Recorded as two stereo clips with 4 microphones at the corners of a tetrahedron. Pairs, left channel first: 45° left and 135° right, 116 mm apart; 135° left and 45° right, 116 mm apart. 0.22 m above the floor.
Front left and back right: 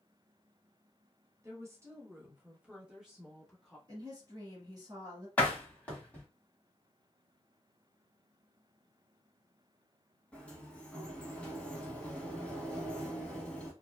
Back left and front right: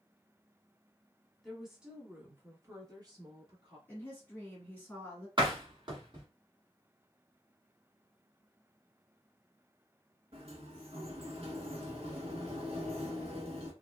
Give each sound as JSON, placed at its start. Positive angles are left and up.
{"t": 1.4, "sound": "a woman speaking", "azimuth_deg": -140, "distance_m": 1.1}
{"t": 3.9, "sound": "a woman speaking", "azimuth_deg": -165, "distance_m": 1.4}
{"t": 5.4, "sound": "a door slam", "azimuth_deg": -30, "distance_m": 1.3}
{"t": 10.3, "sound": "a sliding door", "azimuth_deg": -35, "distance_m": 0.9}